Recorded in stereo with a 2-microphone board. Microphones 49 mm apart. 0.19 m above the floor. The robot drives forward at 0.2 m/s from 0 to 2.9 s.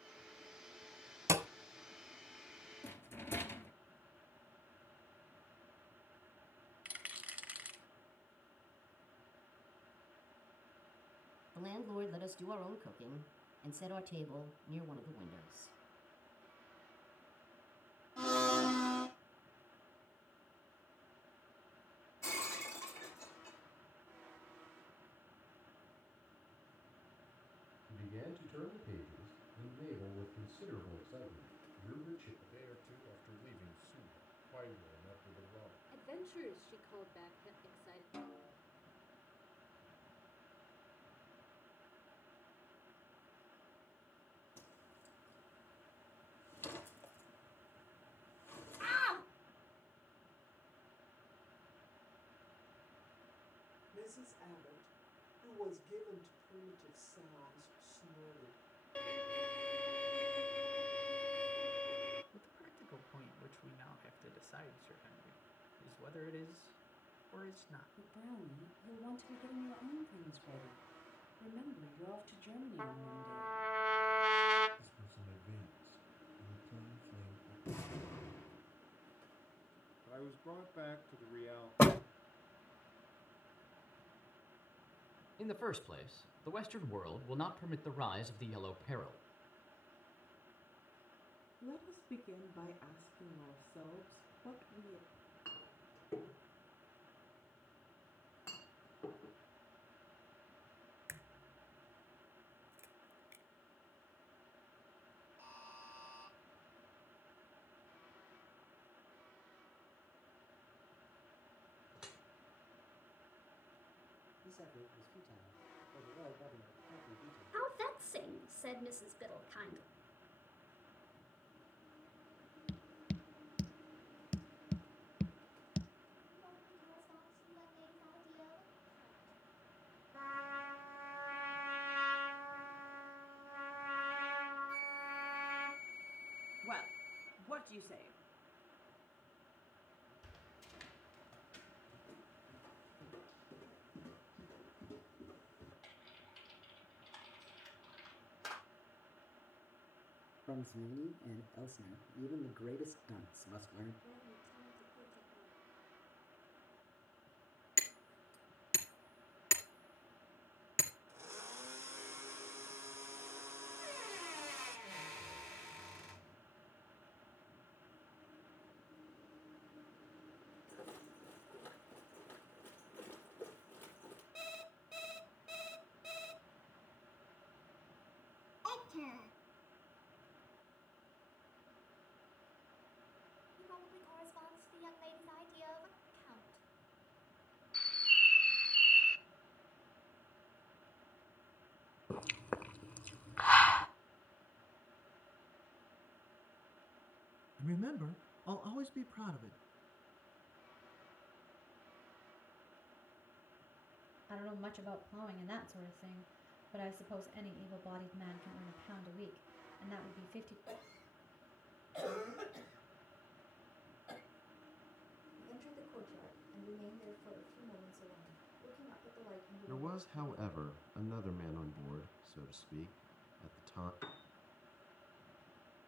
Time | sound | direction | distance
1.3 | a thud | 80° right | 0.5 m
2.8 | a rattle | 50° left (ahead or behind) | 1.3 m
6.8 | a rattle | 25° right (ahead or behind) | 1.8 m
11.6 | a woman speaking | 30° right (ahead or behind) | 1.6 m
18.2 | a blender | 15° left (ahead or behind) | 2.5 m
22.2 | breaking glass | 70° left (ahead or behind) | 3 m
27.9 | a man speaking | 20° right (ahead or behind) | 3.5 m
32.4 | a man speaking | 60° left (ahead or behind) | 2.5 m
35.9 | a woman speaking | 60° left (ahead or behind) | 2.5 m
38.1 | a snare drum | 10° left (ahead or behind) | 2 m
44.6 | a whoosh | 50° left (ahead or behind) | 2.5 m
48.8 | a shout | 5° left (ahead or behind) | 1.9 m
53.9 | a woman speaking | 5° right (ahead or behind) | 5 m
59.0 | a violin | 25° left (ahead or behind) | 0.5 m
62.3 | a man speaking | 50° left (ahead or behind) | 1.6 m
68.0 | a woman speaking | 40° left (ahead or behind) | 4.5 m
72.8 | a trumpet | 15° right (ahead or behind) | 1.2 m
74.8 | a man speaking | 40° right (ahead or behind) | 4.5 m
77.7 | an explosion | 60° left (ahead or behind) | 2 m
80.1 | a man speaking | 55° left (ahead or behind) | 1.9 m
81.8 | a door slam | 45° left (ahead or behind) | 1.6 m
85.4 | a man speaking | 20° left (ahead or behind) | 1.0 m
91.6 | a woman speaking | 35° left (ahead or behind) | 2 m
95.1 | a clink | 65° left (ahead or behind) | 1.6 m
101.1 | a crack | 55° right (ahead or behind) | 0.6 m
105.4 | a buzzer | 45° right (ahead or behind) | 7.5 m
112.0 | dripping | 15° right (ahead or behind) | 1.7 m
114.4 | a man speaking | 20° left (ahead or behind) | 3.5 m
117.5 | a woman speaking | 20° right (ahead or behind) | 2.5 m
122.7 | tapping | 25° left (ahead or behind) | 0.5 m
126.3 | a woman speaking | 5° left (ahead or behind) | 8 m
130.1 | a trumpet | 40° right (ahead or behind) | 8.5 m
134.7 | a flute | 25° right (ahead or behind) | 3 m
136.6 | a woman speaking | 35° left (ahead or behind) | 1.8 m
140.2 | footsteps | 10° right (ahead or behind) | 1.7 m
145.8 | typing on a keyboard | 5° right (ahead or behind) | 5 m
150.5 | a man speaking | 35° left (ahead or behind) | 2.5 m
154.0 | a woman speaking | 60° left (ahead or behind) | 4.5 m
157.8 | hammering | 65° left (ahead or behind) | 1.8 m
161.1 | a blender | 55° right (ahead or behind) | 1.4 m
163.8 | a squeak | 5° right (ahead or behind) | 6.5 m
170.7 | a rattle | 40° left (ahead or behind) | 4.5 m
174.3 | an alarm clock | 10° right (ahead or behind) | 1.2 m
178.6 | a child speaking | centre (ahead or behind) | 0.8 m
183.6 | a woman speaking | 40° left (ahead or behind) | 1.9 m
187.7 | a bird | 15° left (ahead or behind) | 0.5 m
192.1 | a pop | 30° left (ahead or behind) | 0.5 m
197.6 | a man speaking | 35° right (ahead or behind) | 1.3 m
204.3 | a woman speaking | 25° right (ahead or behind) | 4 m
210.7 | a cough | 20° right (ahead or behind) | 8 m
215.4 | a woman speaking | 10° right (ahead or behind) | 9 m
219.7 | a man speaking | 20° right (ahead or behind) | 1.0 m
224.0 | a piano | 60° left (ahead or behind) | 1.3 m